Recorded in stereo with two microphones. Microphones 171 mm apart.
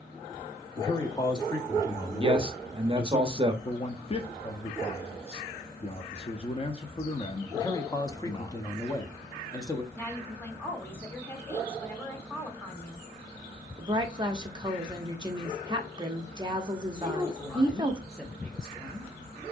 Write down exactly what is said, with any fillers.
Very pause frequently on the Yes, road. And that's also for one-fifth of the calls. The officers would answer for their men. Very pause frequently on the way. And so now you complain always that your head aches whenever I call upon you. The bright flash of colors under Jimmy's hat brim dazzled his eyes. He felt the biggest one.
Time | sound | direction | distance
0.8 | a man speaking | 20° left (ahead or behind) | 1.3 m
2.2 | a man speaking | 30° right (ahead or behind) | 0.6 m
3.6 | a man speaking | 35° left (ahead or behind) | 0.6 m
7.5 | a man speaking | 20° left (ahead or behind) | 0.6 m
9.9 | a woman speaking | 10° left (ahead or behind) | 1.4 m
13.8 | a woman speaking | 25° right (ahead or behind) | 0.8 m
17.0 | a woman speaking | 5° left (ahead or behind) | 1.8 m